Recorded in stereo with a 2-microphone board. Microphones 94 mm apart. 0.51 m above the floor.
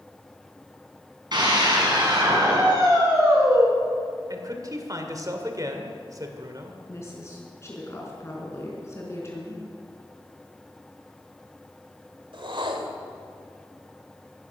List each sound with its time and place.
1.3 s a scream: 55° right (ahead or behind), 6 m; by 3.6 s 35° right (ahead or behind), 5 m
4.3 s a man speaking: 40° right (ahead or behind), 2 m
6.9 s a woman speaking: 30° left (ahead or behind), 5 m
12.3 s a whoosh: 65° right (ahead or behind), 1.5 m